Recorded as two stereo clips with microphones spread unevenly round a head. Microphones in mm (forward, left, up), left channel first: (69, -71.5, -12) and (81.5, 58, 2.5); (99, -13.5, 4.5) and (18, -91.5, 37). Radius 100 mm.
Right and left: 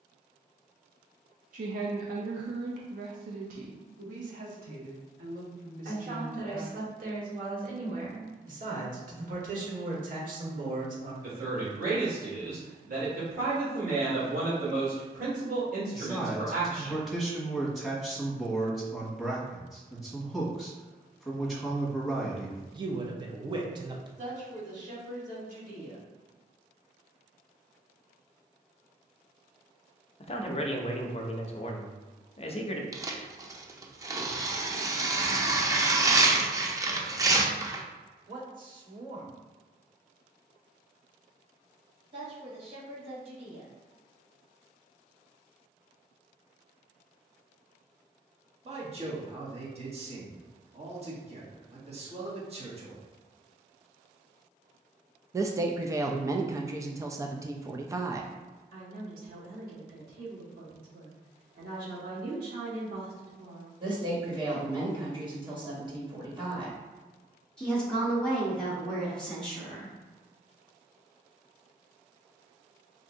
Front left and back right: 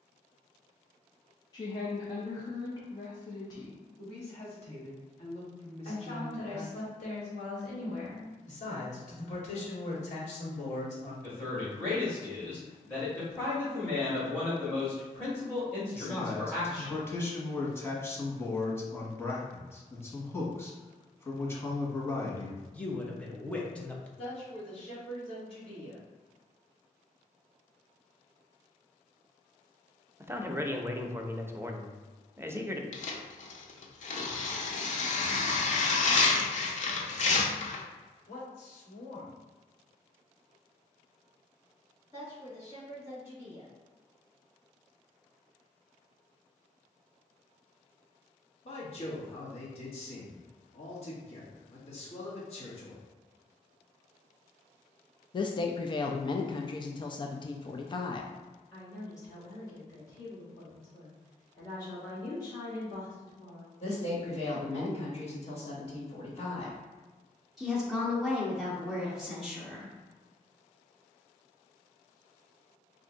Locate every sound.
1.5 s a woman speaking: 80° left, 0.7 m
4.0 s a woman speaking: 70° left, 1.6 m
5.8 s a woman speaking: 75° left, 1.9 m
8.5 s a man speaking: 70° left, 1.8 m
11.2 s a man speaking: 115° left, 1.8 m
15.9 s a man speaking: 10° right, 1.6 m
22.7 s a man speaking: 65° left, 0.7 m
24.2 s a woman speaking: 65° left, 1.8 m
30.2 s a man speaking: 60° right, 0.8 m
32.9 s tearing paper: 20° left, 0.9 m
38.3 s a man speaking: 65° left, 1.6 m
42.1 s a woman speaking: 140° left, 1.3 m
48.6 s a man speaking: 45° left, 1.8 m
55.3 s a woman speaking: 15° left, 0.5 m
58.7 s a woman speaking: 110° left, 1.6 m
63.8 s a woman speaking: 25° left, 1.6 m
67.6 s a woman speaking: 25° right, 0.9 m